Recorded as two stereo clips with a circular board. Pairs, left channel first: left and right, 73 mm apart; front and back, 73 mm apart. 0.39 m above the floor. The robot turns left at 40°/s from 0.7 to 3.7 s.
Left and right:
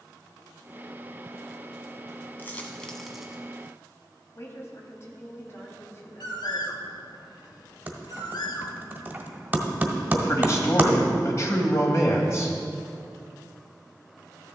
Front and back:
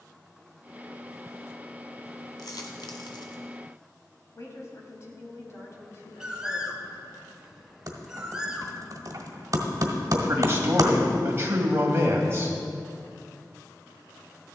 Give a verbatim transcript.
Wages were continually daunting to Defoe. Pretty story, a true romance.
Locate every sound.
2.4 s a dropped coin: 30° left, 1.2 m; by 3.4 s 15° right, 1.2 m
4.3 s a woman speaking: 45° left, 2.5 m
6.2 s a bird: 100° left, 0.9 m
7.9 s typing on a keyboard: 155° right, 1.2 m
10.1 s a man speaking: 130° left, 1.9 m